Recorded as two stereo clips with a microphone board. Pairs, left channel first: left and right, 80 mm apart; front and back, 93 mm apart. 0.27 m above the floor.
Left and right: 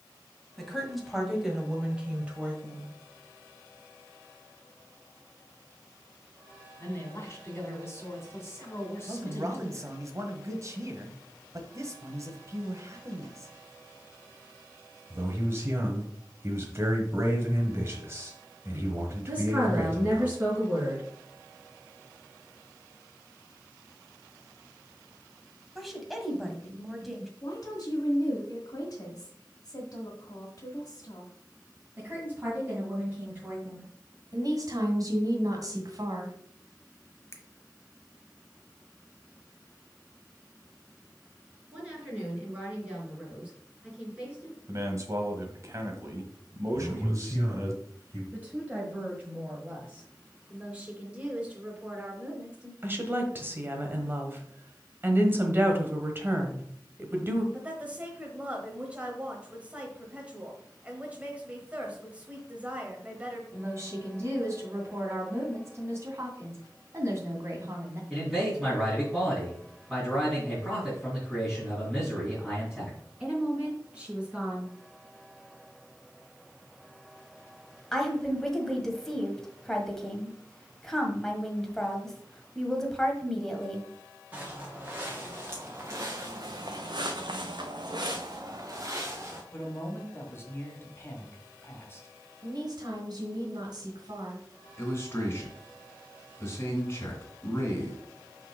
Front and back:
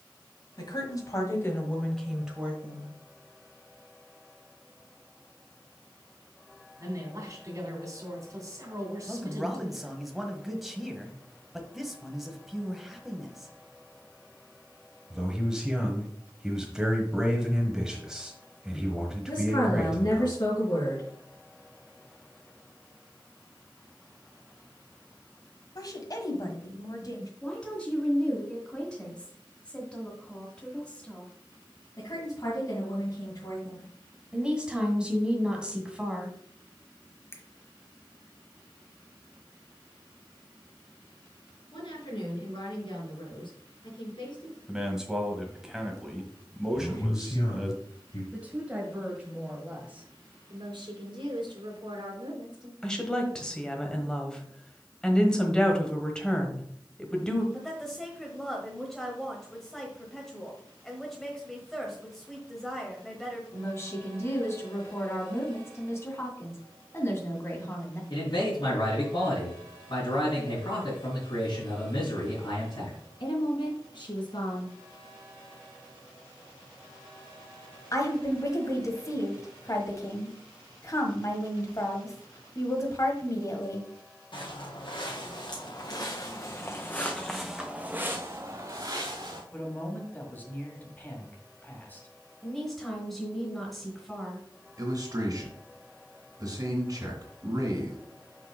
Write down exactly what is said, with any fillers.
The curtains parted and a woman came toward them. And they lashed together with swords till several were smitten. Robin's song is one of good cheer, but this one is of pure happiness. Though he was young, he was very brave and ambitious, and he wanted to Miss be a Carlyle never spoke a word. Why should anybody be more dangerous? Why don't you renew your acquaintance? Said Dólokhov to Rostov. The curtains parted and a woman came toward them. In these times you need not seek far. One afternoon, in riding down the road, I came face to face. The man swallowed it mechanically, motionless. Uh, the two diverge more or less. The most she can do is to report our movements. I should like to see Emma in love, and in some doubt of a return. It would do. But that the sacred love in which I watch with sight perpetual, and which makes me thirst with sweet desire, may better. The most she can do is to report our movements to Mister Hopkins, and there's no great harm in that. It invades my right of equality by deriving a profit from the creation of a misery I attack. In a moment, she was gone. I have been wickedly deceived, cried the king. Come, my winged frogs, we will depart immediately. But a moment that was near to panic passed. In these times you need not seek far. Illustration. The same check, raid,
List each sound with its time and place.
0.6 s a woman speaking: 5° left, 2 m; by 2.9 s 145° right, 1.7 m
6.8 s a man speaking: 135° left, 2.5 m
9.1 s a man speaking: 95° right, 1.2 m
15.1 s a man speaking: 100° right, 1.1 m
19.3 s a woman speaking: 25° right, 3 m
25.8 s a woman speaking: 5° right, 1.6 m
27.4 s a woman speaking: 80° left, 1.7 m
32.0 s a woman speaking: 35° right, 2.5 m
34.3 s a woman speaking: 105° right, 2.0 m
37.3 s a finger snap: 50° left, 1.1 m
41.7 s a woman speaking: 15° right, 3.5 m
44.7 s a man speaking: 100° right, 1.3 m
46.7 s a man speaking: 40° right, 4 m
48.3 s a woman speaking: 125° right, 1.6 m
50.5 s a woman speaking: 165° right, 2.5 m
52.8 s a woman speaking: 75° right, 1.4 m
57.5 s a woman speaking: 75° right, 1.1 m
63.5 s a woman speaking: 50° right, 2.5 m
68.1 s a man speaking: 5° right, 3 m
73.2 s a woman speaking: 15° right, 3 m
77.9 s a woman speaking: 10° left, 1.5 m
84.3 s footsteps: 25° right, 2.5 m; by 89.4 s 145° right, 1.9 m
89.5 s a man speaking: 55° left, 1.8 m
92.4 s a woman speaking: 80° right, 2 m
94.8 s a man speaking: 140° left, 2.5 m